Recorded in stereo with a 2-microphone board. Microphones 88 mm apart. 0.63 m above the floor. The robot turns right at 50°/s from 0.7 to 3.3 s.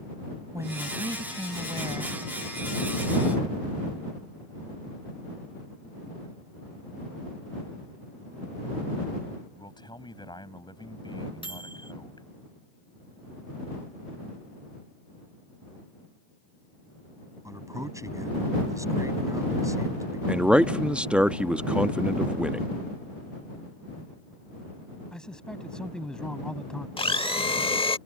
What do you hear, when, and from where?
0.5 s a woman speaking: 145° right; by 2.6 s 50° right
9.6 s a man speaking: 55° left (ahead or behind)
11.4 s a microwave: 65° left (ahead or behind)
17.4 s a man speaking: 35° right (ahead or behind)
20.3 s a man speaking: 10° right (ahead or behind)
25.1 s a man speaking: 5° left (ahead or behind)
27.0 s a blender: 80° left